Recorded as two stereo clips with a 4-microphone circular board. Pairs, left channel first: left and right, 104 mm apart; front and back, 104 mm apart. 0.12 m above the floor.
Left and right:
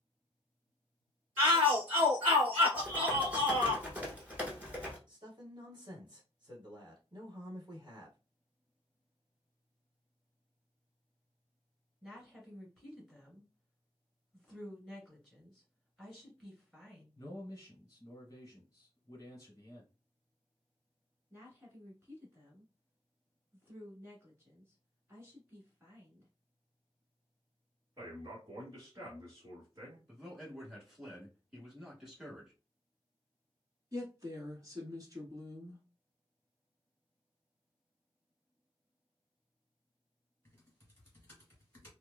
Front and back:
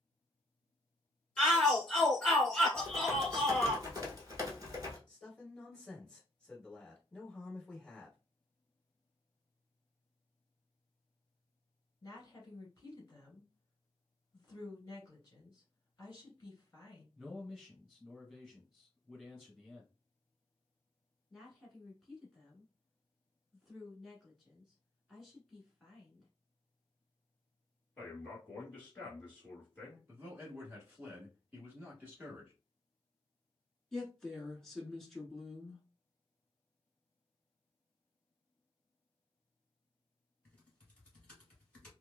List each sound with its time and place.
1.4 s a shout: 75° right, 1.6 m
2.8 s typing on a keyboard: 155° right, 1.0 m
5.1 s a man speaking: 80° right, 1.5 m
12.0 s a woman speaking: 10° left, 1.9 m
17.2 s a man speaking: 100° left, 1.7 m
21.3 s a woman speaking: 90° right, 1.6 m
28.0 s a man speaking: 65° right, 1.3 m
30.1 s a man speaking: 170° right, 1.2 m
33.9 s a woman speaking: 85° right, 1.2 m
40.5 s typing on a keyboard: 60° left, 1.7 m